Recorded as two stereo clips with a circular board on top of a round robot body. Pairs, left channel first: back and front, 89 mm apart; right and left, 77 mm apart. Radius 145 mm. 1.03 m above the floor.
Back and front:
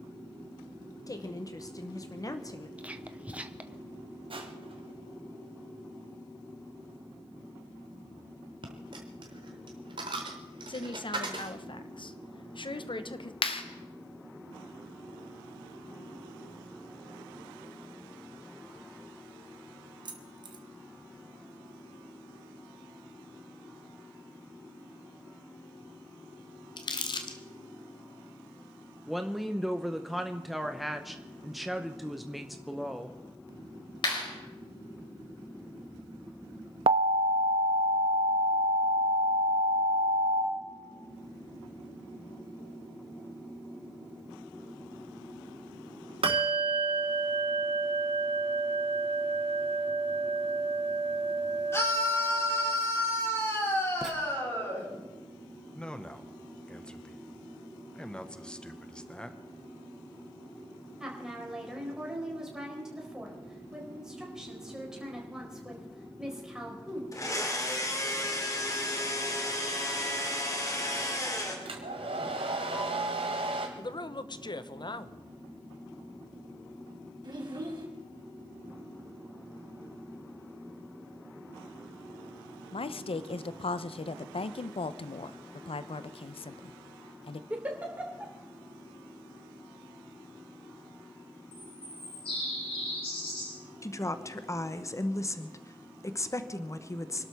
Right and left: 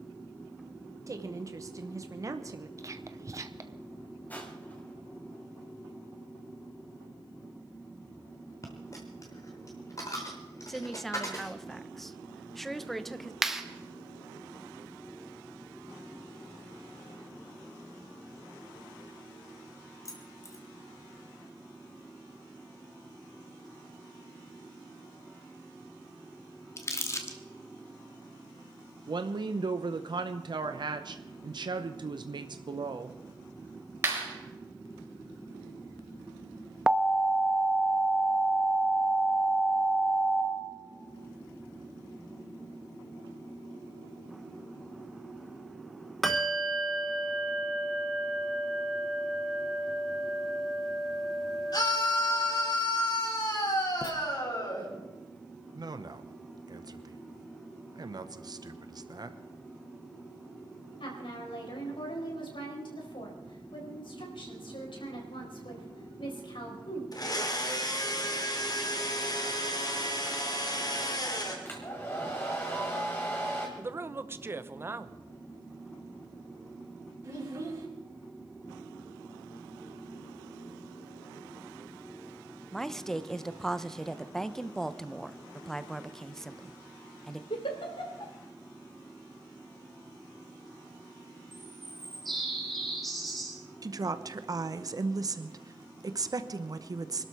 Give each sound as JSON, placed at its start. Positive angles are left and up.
{"t": 1.1, "sound": "a woman speaking", "azimuth_deg": 135, "distance_m": 0.9}
{"t": 2.8, "sound": "whispering", "azimuth_deg": 70, "distance_m": 1.0}
{"t": 4.3, "sound": "crushing", "azimuth_deg": -20, "distance_m": 2.5}
{"t": 8.6, "sound": "a dropped coin", "azimuth_deg": -30, "distance_m": 0.9}
{"t": 10.7, "sound": "a woman speaking", "azimuth_deg": -175, "distance_m": 1.2}
{"t": 13.4, "sound": "a clap", "azimuth_deg": 175, "distance_m": 1.4}
{"t": 20.1, "sound": "keys jangling", "azimuth_deg": -35, "distance_m": 1.5}
{"t": 26.8, "sound": "crumpling", "azimuth_deg": -140, "distance_m": 1.0}
{"t": 29.1, "sound": "a woman speaking", "azimuth_deg": 90, "distance_m": 0.9}
{"t": 34.0, "sound": "a clap", "azimuth_deg": 150, "distance_m": 5.0}
{"t": 36.9, "sound": "an alarm", "azimuth_deg": 10, "distance_m": 0.8}
{"t": 46.2, "sound": "a bell", "azimuth_deg": 0, "distance_m": 4.0}
{"t": 51.7, "sound": "a scream", "azimuth_deg": -120, "distance_m": 8.0}
{"t": 54.0, "sound": "writing", "azimuth_deg": -85, "distance_m": 1.5}
{"t": 55.8, "sound": "a man speaking", "azimuth_deg": 100, "distance_m": 1.3}
{"t": 61.0, "sound": "a woman speaking", "azimuth_deg": -85, "distance_m": 4.5}
{"t": 67.1, "sound": "a blender", "azimuth_deg": -125, "distance_m": 2.0}
{"t": 71.7, "sound": "a hair dryer", "azimuth_deg": -20, "distance_m": 1.4}
{"t": 73.8, "sound": "a man speaking", "azimuth_deg": 150, "distance_m": 1.0}
{"t": 77.2, "sound": "a child speaking", "azimuth_deg": 40, "distance_m": 4.5}
{"t": 82.7, "sound": "a woman speaking", "azimuth_deg": -175, "distance_m": 0.6}
{"t": 87.5, "sound": "a giggle", "azimuth_deg": -75, "distance_m": 1.1}
{"t": 91.5, "sound": "a bird", "azimuth_deg": -175, "distance_m": 6.0}
{"t": 93.8, "sound": "a woman speaking", "azimuth_deg": 125, "distance_m": 1.0}